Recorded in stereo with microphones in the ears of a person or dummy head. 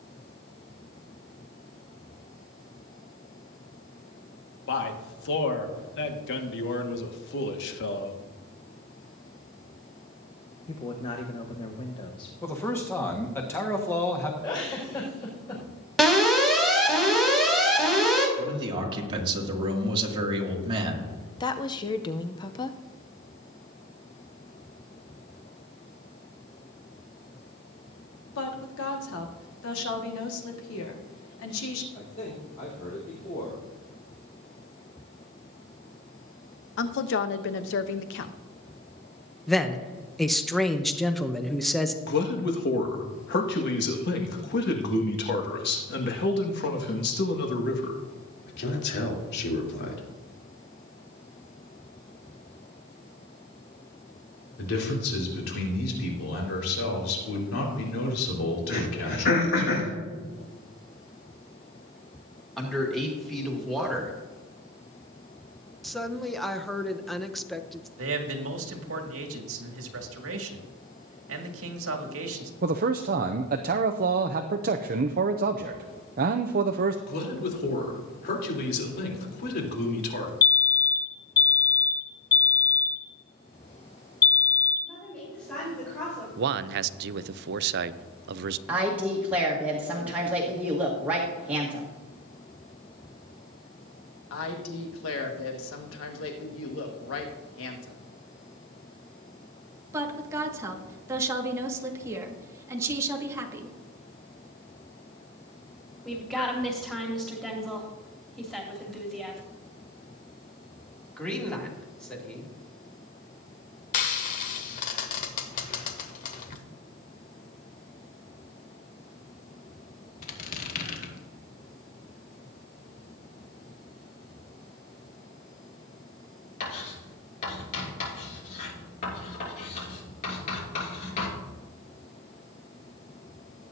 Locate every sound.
4.7 s a man speaking: 70° left (ahead or behind), 1.7 m
10.7 s a man speaking: 30° left (ahead or behind), 1.2 m
12.4 s a man speaking: 15° left (ahead or behind), 1.5 m
14.4 s a giggle: 25° left (ahead or behind), 5 m
16.0 s an alarm: 5° left (ahead or behind), 4 m
18.4 s a man speaking: 30° right (ahead or behind), 2.5 m
21.4 s a woman speaking: 25° left (ahead or behind), 0.6 m
28.4 s a woman speaking: 70° left (ahead or behind), 1.8 m
31.9 s a man speaking: 45° left (ahead or behind), 4.5 m
36.8 s a woman speaking: 60° left (ahead or behind), 0.9 m
39.5 s a man speaking: 5° left (ahead or behind), 0.7 m
42.0 s a man speaking: 55° left (ahead or behind), 1.7 m
48.5 s a man speaking: 65° left (ahead or behind), 3.5 m
54.6 s a man speaking: 85° left, 4.5 m
58.7 s throat clearing: 60° left (ahead or behind), 6 m
62.6 s a man speaking: centre (ahead or behind), 2 m
65.8 s a woman speaking: 5° left (ahead or behind), 0.9 m
68.0 s a man speaking: 70° right (ahead or behind), 1.9 m
72.6 s a man speaking: 45° right (ahead or behind), 0.6 m
77.0 s a man speaking: 60° left (ahead or behind), 3.5 m
80.4 s a fire alarm: 20° left (ahead or behind), 2 m
84.8 s a woman speaking: 10° left (ahead or behind), 4 m
86.4 s a man speaking: 60° right (ahead or behind), 0.6 m
88.7 s a woman speaking: 5° right (ahead or behind), 1.6 m
94.3 s a woman speaking: 70° left (ahead or behind), 1.7 m
99.9 s a woman speaking: 15° right (ahead or behind), 1.7 m
106.0 s a woman speaking: 5° left (ahead or behind), 2.5 m
111.2 s a man speaking: 5° left (ahead or behind), 2.5 m
113.9 s frying: 45° left (ahead or behind), 1.3 m
120.2 s a squeak: 45° left (ahead or behind), 2.0 m
126.6 s writing: 40° left (ahead or behind), 6 m